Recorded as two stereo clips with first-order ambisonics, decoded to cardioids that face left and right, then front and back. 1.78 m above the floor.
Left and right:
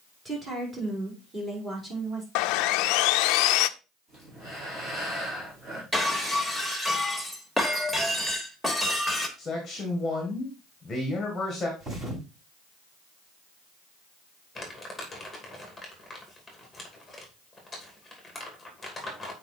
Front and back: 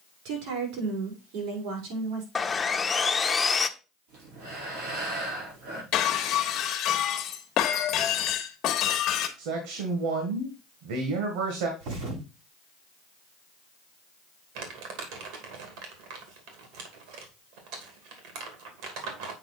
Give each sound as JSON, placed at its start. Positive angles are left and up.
{"t": 0.2, "sound": "a woman speaking", "azimuth_deg": -165, "distance_m": 5.5}
{"t": 2.4, "sound": "sawing", "azimuth_deg": 75, "distance_m": 0.6}
{"t": 4.1, "sound": "breathing", "azimuth_deg": -160, "distance_m": 4.5}
{"t": 5.9, "sound": "breaking glass", "azimuth_deg": -10, "distance_m": 1.3}
{"t": 9.4, "sound": "a man speaking", "azimuth_deg": 170, "distance_m": 2.0}
{"t": 11.8, "sound": "a thud", "azimuth_deg": -155, "distance_m": 7.0}
{"t": 14.6, "sound": "crumpling", "azimuth_deg": 175, "distance_m": 2.5}